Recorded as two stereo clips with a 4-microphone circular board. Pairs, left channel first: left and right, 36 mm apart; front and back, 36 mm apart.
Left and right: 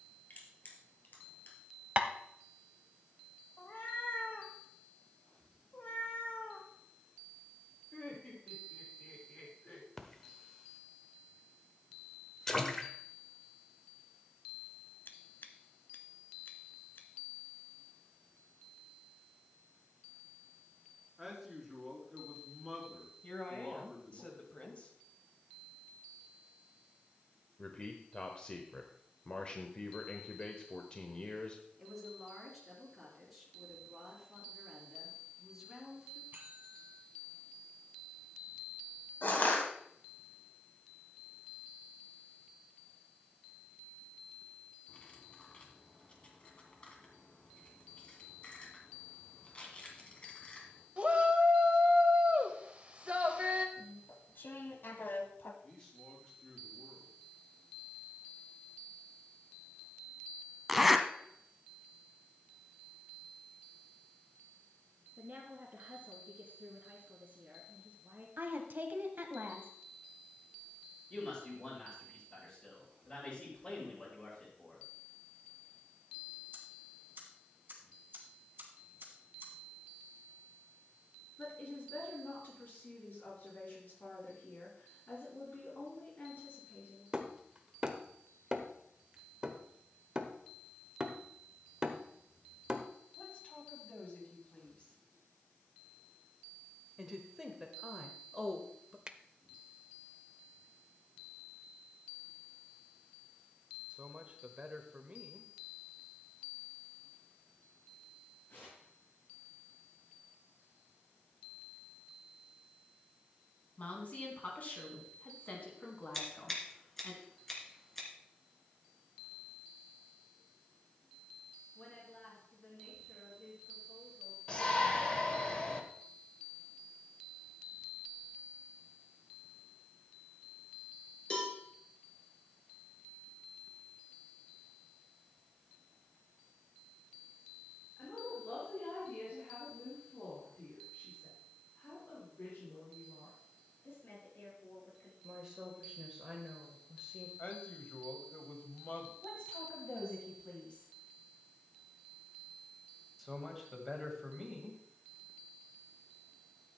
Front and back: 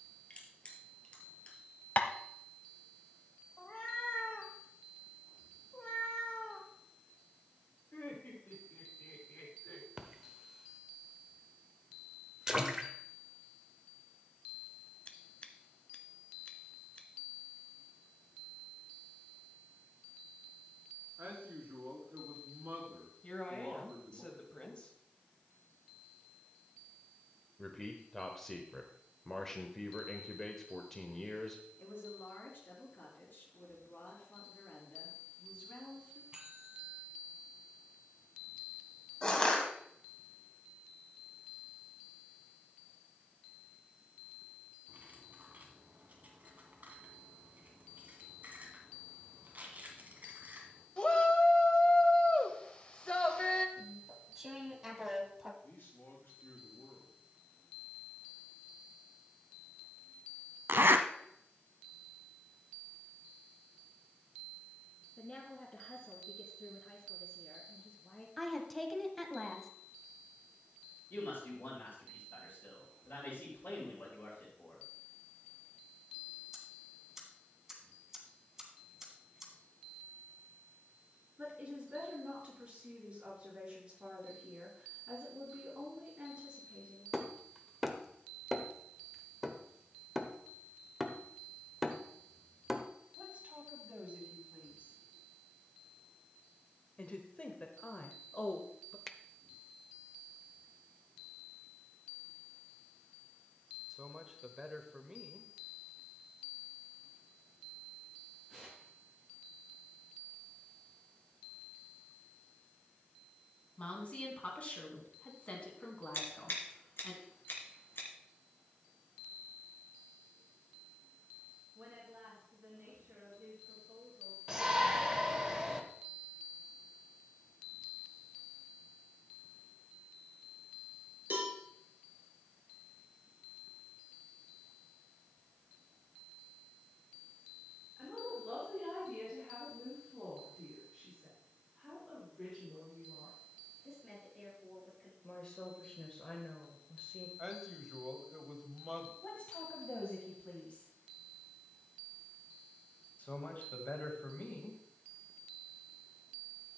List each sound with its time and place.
0.3 s crushing: 60° left, 2.5 m
2.0 s tapping: 35° right, 0.8 m
3.6 s a cat meowing: 60° left, 2.0 m
7.9 s laughter: 35° left, 5.5 m
10.0 s a splash: 140° left, 0.9 m
15.1 s scissors: 60° left, 0.8 m
21.2 s a man speaking: straight behind, 3.5 m
23.2 s a woman speaking: 50° left, 2 m
27.6 s a man speaking: 70° left, 1.0 m
31.8 s a woman speaking: straight ahead, 4.5 m
36.3 s a bell: 110° right, 1.7 m
39.2 s crushing: 65° left, 1.9 m
44.9 s cutlery clinking: 145° left, 2 m
51.0 s a shout: 50° right, 1.2 m
53.8 s chewing: 105° left, 1.1 m
55.6 s a man speaking: 35° left, 6 m
60.7 s a zipper: straight behind, 0.7 m
65.2 s a woman speaking: 55° right, 3.5 m
68.4 s a woman speaking: 85° right, 1.6 m
71.1 s a man speaking: 25° left, 6 m
76.5 s ticking: 100° right, 2.5 m
81.4 s a woman speaking: 125° left, 5.5 m
87.1 s hammering: 100° right, 1.1 m
93.2 s a woman speaking: 135° left, 3 m
97.0 s a man speaking: 20° right, 1.0 m
99.1 s a finger snap: 70° right, 0.6 m
103.9 s a man speaking: 110° right, 1.0 m
108.5 s tearing paper: 100° left, 6 m
113.8 s a woman speaking: 50° left, 3 m
116.1 s scissors: 10° left, 3 m
121.8 s a woman speaking: 150° left, 4.5 m
124.5 s a shout: 120° left, 1.4 m
131.3 s a cowbell: 150° left, 2.5 m
138.0 s a woman speaking: 95° left, 5.5 m
143.8 s a woman speaking: 90° left, 6 m
145.2 s a woman speaking: 35° right, 1.5 m
147.4 s a man speaking: 100° left, 1.8 m
149.2 s a woman speaking: 40° left, 1.9 m
153.2 s a man speaking: 5° right, 2 m